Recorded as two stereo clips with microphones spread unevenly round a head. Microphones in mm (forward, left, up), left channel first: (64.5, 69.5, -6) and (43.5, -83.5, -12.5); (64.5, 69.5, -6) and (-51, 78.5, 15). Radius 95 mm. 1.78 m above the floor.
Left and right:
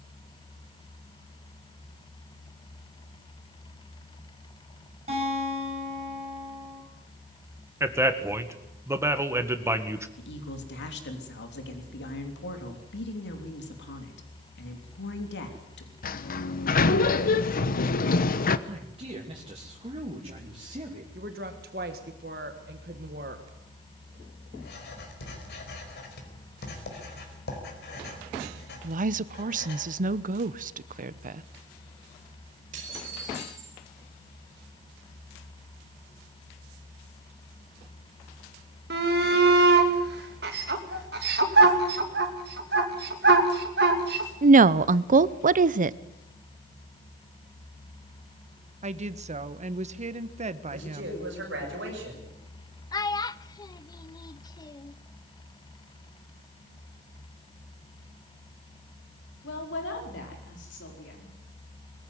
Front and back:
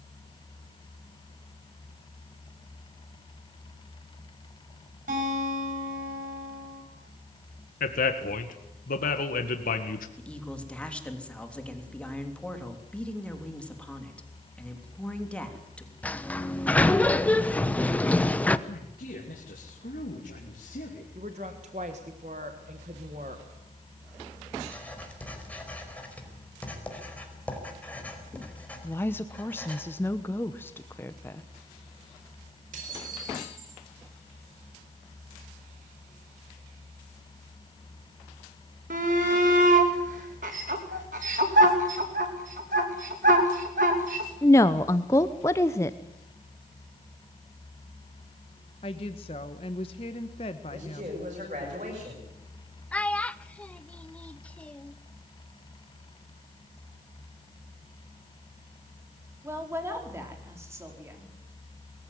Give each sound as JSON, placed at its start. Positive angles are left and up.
{"t": 5.1, "sound": "a guitar", "azimuth_deg": -160, "distance_m": 7.0}
{"t": 7.8, "sound": "a man speaking", "azimuth_deg": -25, "distance_m": 1.7}
{"t": 10.2, "sound": "a woman speaking", "azimuth_deg": 75, "distance_m": 3.5}
{"t": 16.0, "sound": "a sliding door", "azimuth_deg": 80, "distance_m": 1.0}
{"t": 18.7, "sound": "a man speaking", "azimuth_deg": -40, "distance_m": 2.5}
{"t": 21.1, "sound": "a woman speaking", "azimuth_deg": -140, "distance_m": 1.6}
{"t": 24.6, "sound": "writing", "azimuth_deg": 75, "distance_m": 5.0}
{"t": 28.8, "sound": "a woman speaking", "azimuth_deg": -85, "distance_m": 0.8}
{"t": 32.7, "sound": "dishes clattering", "azimuth_deg": -150, "distance_m": 4.5}
{"t": 38.9, "sound": "a shout", "azimuth_deg": -140, "distance_m": 2.5}
{"t": 44.4, "sound": "a woman speaking", "azimuth_deg": -80, "distance_m": 0.7}
{"t": 48.8, "sound": "a woman speaking", "azimuth_deg": -60, "distance_m": 1.1}
{"t": 50.7, "sound": "a man speaking", "azimuth_deg": -130, "distance_m": 6.5}
{"t": 52.9, "sound": "a child speaking", "azimuth_deg": 80, "distance_m": 0.6}
{"t": 59.4, "sound": "a woman speaking", "azimuth_deg": 110, "distance_m": 4.5}